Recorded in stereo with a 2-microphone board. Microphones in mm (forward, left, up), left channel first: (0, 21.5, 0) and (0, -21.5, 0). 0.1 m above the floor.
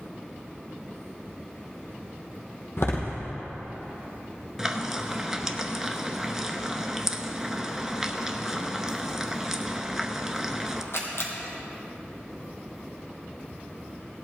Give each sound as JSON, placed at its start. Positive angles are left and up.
{"t": 2.8, "sound": "a door slam", "side_deg": 70, "distance_m": 2.5}
{"t": 4.6, "sound": "frying", "side_deg": -10, "distance_m": 0.8}
{"t": 10.9, "sound": "a camera shutter", "side_deg": 65, "distance_m": 2.5}